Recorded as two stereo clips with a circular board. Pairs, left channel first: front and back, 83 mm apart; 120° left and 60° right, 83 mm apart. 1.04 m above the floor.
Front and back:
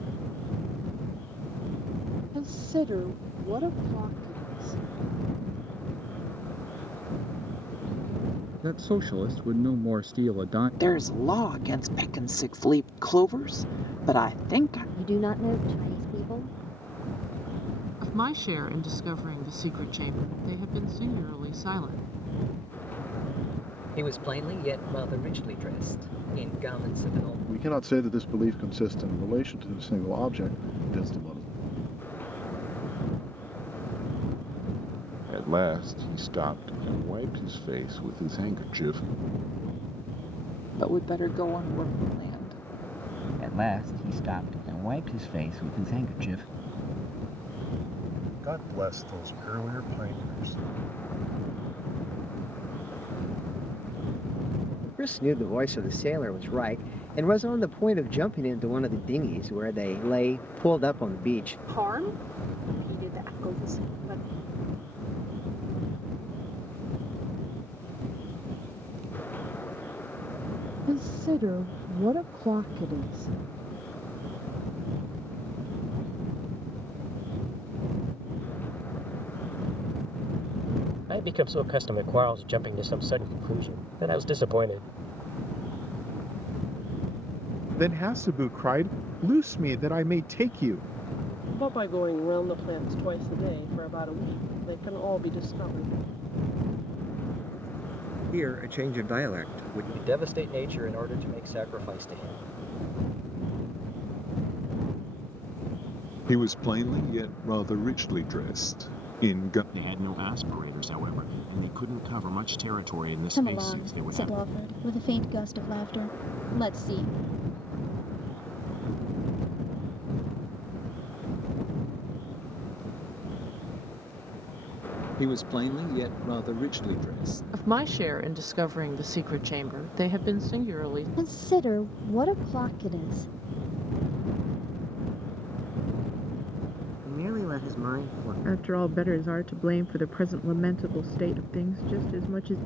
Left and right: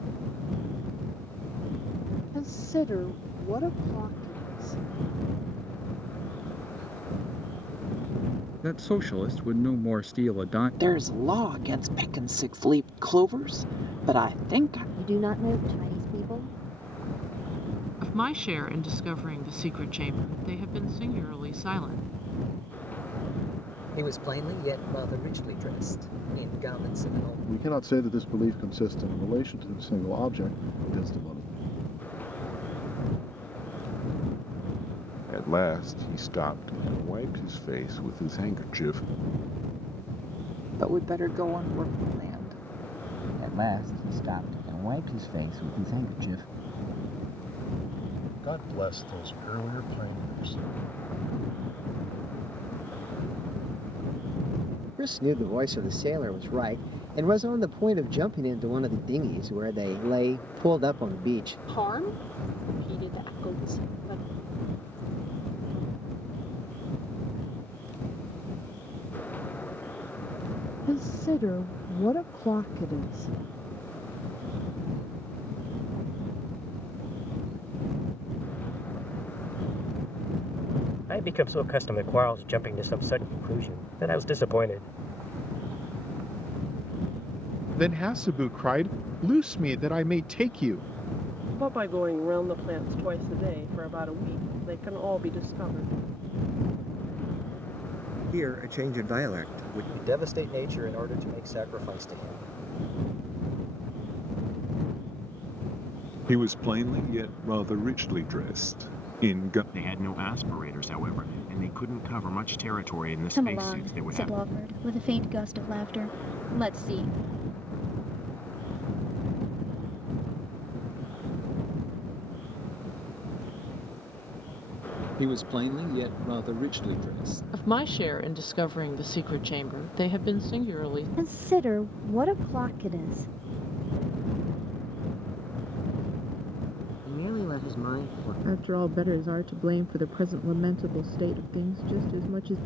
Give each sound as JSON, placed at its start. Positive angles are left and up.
{"t": 2.3, "sound": "a woman speaking", "azimuth_deg": 170}
{"t": 8.6, "sound": "a man speaking", "azimuth_deg": -150}
{"t": 10.8, "sound": "a woman speaking", "azimuth_deg": -35}
{"t": 14.9, "sound": "a woman speaking", "azimuth_deg": -25}
{"t": 18.0, "sound": "a woman speaking", "azimuth_deg": -140}
{"t": 24.0, "sound": "a man speaking", "azimuth_deg": 70}
{"t": 27.5, "sound": "a man speaking", "azimuth_deg": 85}
{"t": 35.3, "sound": "a man speaking", "azimuth_deg": 160}
{"t": 40.8, "sound": "a woman speaking", "azimuth_deg": -15}
{"t": 43.4, "sound": "a man speaking", "azimuth_deg": -95}
{"t": 48.4, "sound": "a man speaking", "azimuth_deg": 130}
{"t": 55.0, "sound": "a man speaking", "azimuth_deg": -70}
{"t": 61.7, "sound": "a woman speaking", "azimuth_deg": 125}
{"t": 70.9, "sound": "a woman speaking", "azimuth_deg": 160}
{"t": 81.1, "sound": "a man speaking", "azimuth_deg": 180}
{"t": 87.8, "sound": "a man speaking", "azimuth_deg": -135}
{"t": 91.5, "sound": "a woman speaking", "azimuth_deg": 5}
{"t": 98.3, "sound": "a man speaking", "azimuth_deg": -115}
{"t": 99.9, "sound": "a man speaking", "azimuth_deg": -115}
{"t": 106.3, "sound": "a man speaking", "azimuth_deg": -15}
{"t": 109.7, "sound": "a man speaking", "azimuth_deg": -175}
{"t": 113.3, "sound": "a woman speaking", "azimuth_deg": 15}
{"t": 125.2, "sound": "a man speaking", "azimuth_deg": -35}
{"t": 127.5, "sound": "a woman speaking", "azimuth_deg": 135}
{"t": 131.2, "sound": "a woman speaking", "azimuth_deg": 0}
{"t": 137.1, "sound": "a man speaking", "azimuth_deg": 125}
{"t": 138.4, "sound": "a woman speaking", "azimuth_deg": -75}